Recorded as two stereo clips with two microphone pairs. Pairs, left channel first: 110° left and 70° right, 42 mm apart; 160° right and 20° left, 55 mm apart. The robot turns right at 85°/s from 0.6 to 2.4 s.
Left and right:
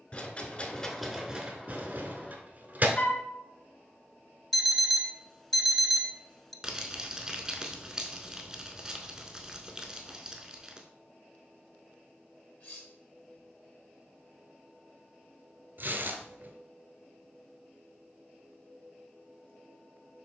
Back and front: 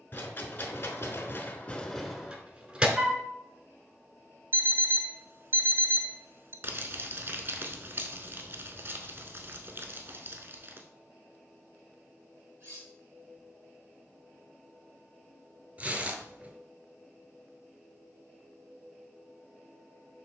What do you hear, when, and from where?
0.1 s a rattle: 160° left, 0.7 m; by 2.9 s 45° right, 0.7 m
3.0 s a flute: 85° left, 0.7 m
4.5 s an alarm clock: 25° left, 0.5 m
6.6 s crumpling: straight ahead, 0.6 m
12.6 s cutlery clinking: 65° left, 2 m
15.8 s tearing paper: 40° right, 0.6 m